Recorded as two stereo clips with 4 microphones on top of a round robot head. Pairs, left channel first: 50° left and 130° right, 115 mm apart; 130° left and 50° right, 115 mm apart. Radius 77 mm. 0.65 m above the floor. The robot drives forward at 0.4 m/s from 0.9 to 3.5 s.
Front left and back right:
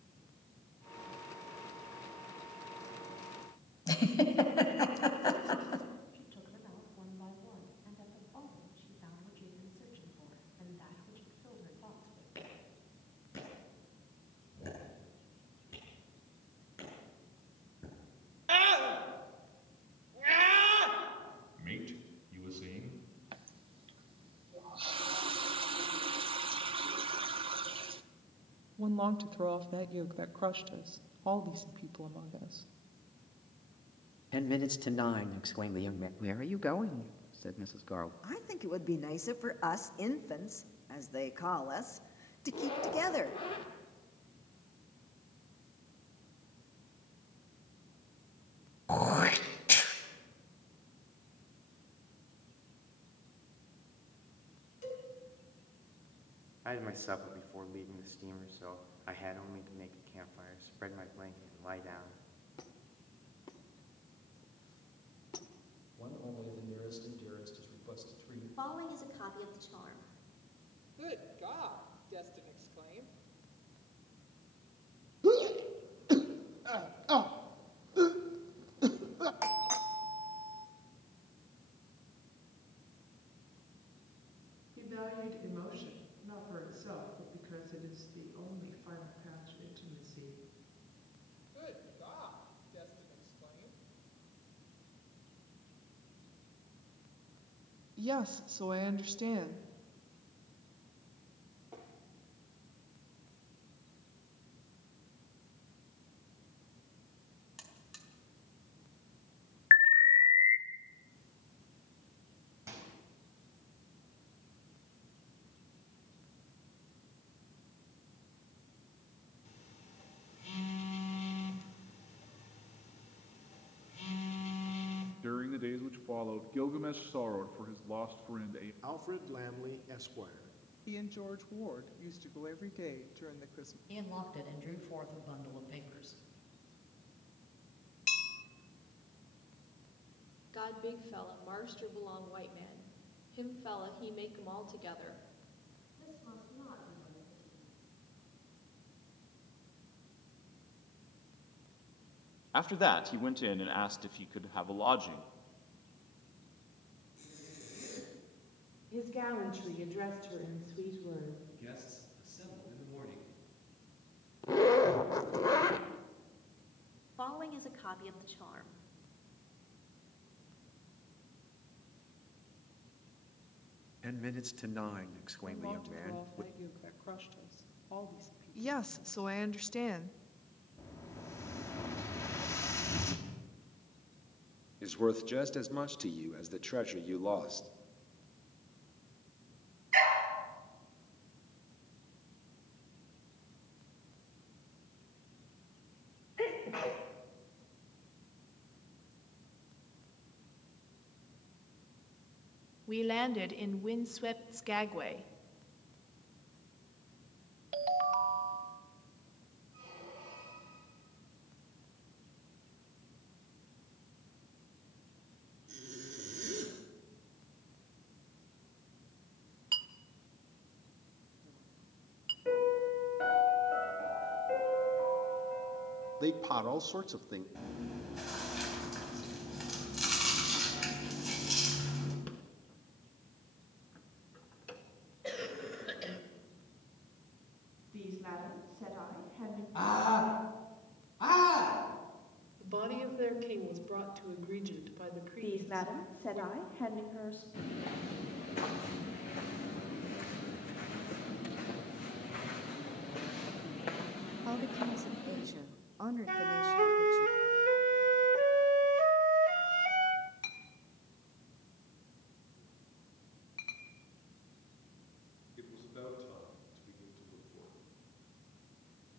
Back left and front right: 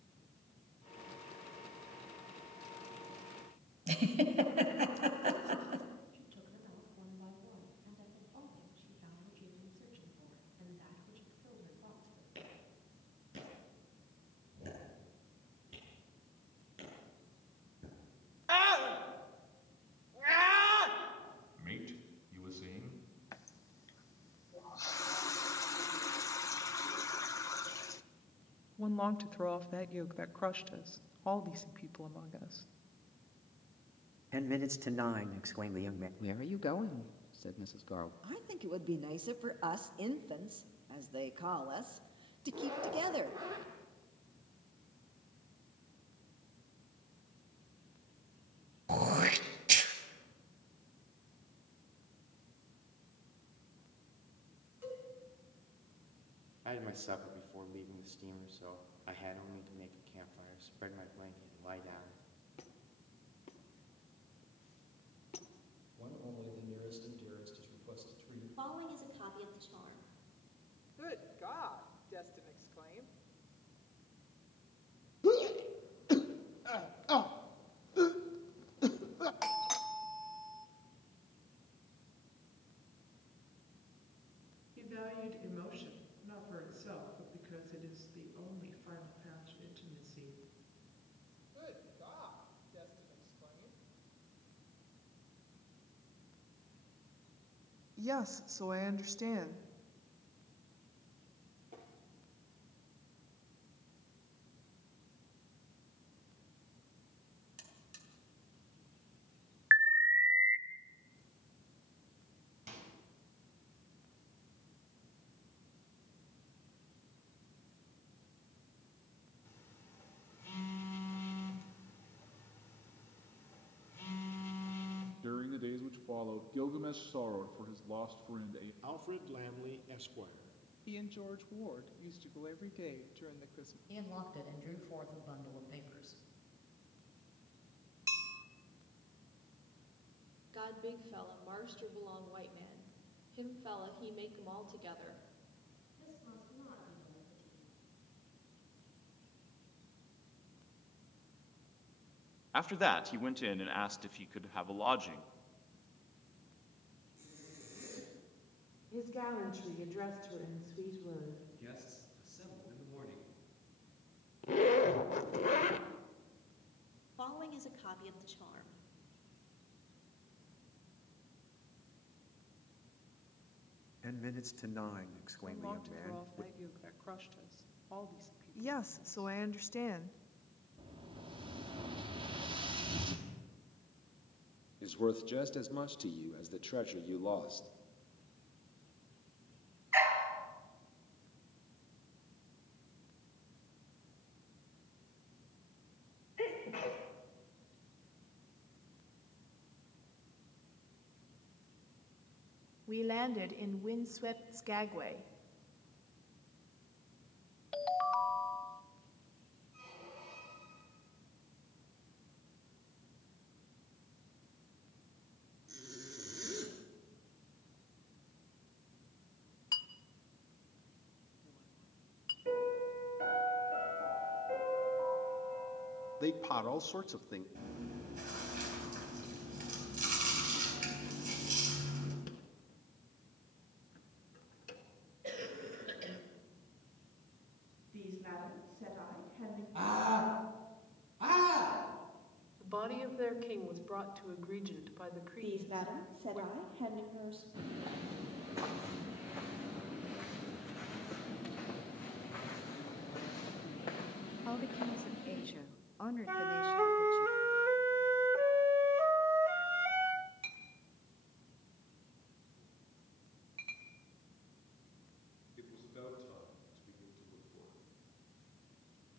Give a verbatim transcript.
She took them out one by one, and at the bottom she found what she had been searching for, and that which had filled her thoughts with joy. Mate, you were saying? One longed to throw off that yoke that crushed us, all decent people among us. Ten minutes to nine, exclaimed the young man. Where are you going? Said Missus Garland. I think it would be nicer for us infants, as they call us, to keep together. I had my supper before leaving the steamer, so I had only to make a campfire, spread my blanket, and lie down. One only, the nearest and dearest, is requested to read. Following is a copy of the charm. Good God, Destin exclaimed. He valued emotion, not for itself, but because it is the only final path to intimacy. Good God, Destin exclaimed. Yes, so I understand. During the days which followed, Gilgamesh sorrowed for his lost friend Alfred Lamley, Esquire. He and George Ward used to go every day during the Christmas. He unlocked it and drew forth a bundle of papers. God big fella, marster belong white man. Him fella, he make 'em all together. This must not be no pity. After that, he went in and asked if he could have a lodging. His gallantry addressed her in sweet words. Guests assemble in the morning. Following is a copy of the charm. Ten minutes to nine, exclaimed the young man. To throw off that yoke that crushed us, all these people. Yes, so I understand. Is worth just as much to you as the treasure you lost. We landed in windswept Skagway. They pot all sorts of things. These, madam, said I, handed. Ah! Ah! The body of their king was brought to Agrigent by the Cretans. These, madam, said I, handing her. All the kings of Asia honored the nation of the Jews. It was about time to begin to look for her.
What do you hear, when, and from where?
3.9 s a giggle: 15° right, 1.7 m
6.1 s a woman speaking: 25° right, 5 m
12.3 s a clap: 20° right, 10 m
18.5 s a scream: 110° right, 2.5 m
21.6 s a man speaking: 110° right, 4.5 m
23.3 s a running tap: 165° right, 0.7 m
28.8 s a woman speaking: 150° right, 0.9 m
34.3 s a man speaking: 15° left, 1.1 m
36.2 s a man speaking: 120° left, 0.7 m
38.2 s a woman speaking: 15° right, 0.8 m
42.5 s a zipper: 10° left, 2.5 m
48.9 s throat clearing: 25° right, 0.8 m
54.8 s a cowbell: 25° left, 4.5 m
56.6 s a man speaking: 65° right, 1.9 m
62.6 s a squeak: 100° left, 1.5 m
66.0 s a man speaking: 10° right, 4.5 m
68.6 s a woman speaking: 10° right, 2.5 m
71.0 s a woman speaking: 160° right, 1.8 m
75.2 s a shout: straight behind, 0.7 m
79.4 s a doorbell: 130° right, 1.1 m
84.8 s a woman speaking: 75° right, 6.5 m
91.5 s a woman speaking: 5° left, 3.5 m
98.0 s a woman speaking: 100° right, 0.9 m
101.7 s tapping: 55° right, 5.5 m
107.6 s a buzzer: 45° right, 3 m
109.7 s an alarm: 25° left, 0.7 m
112.7 s a microwave: 65° right, 4.5 m
119.5 s a phone buzzing: 60° left, 2 m
125.2 s a man speaking: 65° right, 0.9 m
128.8 s a man speaking: 75° right, 1.6 m
130.9 s a woman speaking: 100° left, 0.9 m
133.9 s a woman speaking: 70° left, 4.5 m
138.1 s a bell: 20° left, 0.5 m
140.5 s a woman speaking: straight ahead, 2 m
146.0 s a woman speaking: 95° left, 7 m
152.5 s a man speaking: 45° left, 0.9 m
157.2 s a zipper: 25° left, 4.5 m
158.9 s a woman speaking: 70° left, 2.5 m
161.5 s a man speaking: 40° left, 8.5 m
164.4 s a zipper: 105° left, 1.1 m
167.2 s a woman speaking: 120° left, 1.9 m
174.0 s a man speaking: 150° left, 1.1 m
175.4 s a woman speaking: 45° left, 1.7 m
178.6 s a woman speaking: 120° left, 0.6 m
180.8 s an explosion: 15° right, 1.7 m
184.8 s a man speaking: 130° left, 1.2 m
189.9 s a dog barking: 115° right, 4.5 m
196.4 s a sneeze: 100° left, 2.5 m
202.9 s a woman speaking: 50° right, 1.2 m
207.7 s a ringtone: 145° right, 0.8 m
209.7 s a squeak: 80° right, 5.5 m
215.7 s a zipper: 110° right, 4 m
219.7 s a clink: 175° right, 0.9 m
222.4 s a piano: 40° right, 8 m
226.2 s a man speaking: 175° right, 1.0 m
227.6 s chewing: 45° right, 4 m
232.3 s a rattle: 125° left, 1.7 m
235.2 s a cough: 45° right, 3 m
237.9 s a woman speaking: 55° right, 6 m
239.8 s a scream: 5° right, 6 m
242.6 s a woman speaking: 125° right, 2.5 m
245.4 s a woman speaking: 25° right, 1.9 m
247.5 s footsteps: 10° left, 4.5 m; by 255.4 s 90° left, 4.5 m
254.4 s a woman speaking: 160° right, 1.1 m
256.3 s a flute: 115° right, 0.6 m
260.4 s a clink: 5° right, 1.7 m
265.6 s a man speaking: 85° left, 8.5 m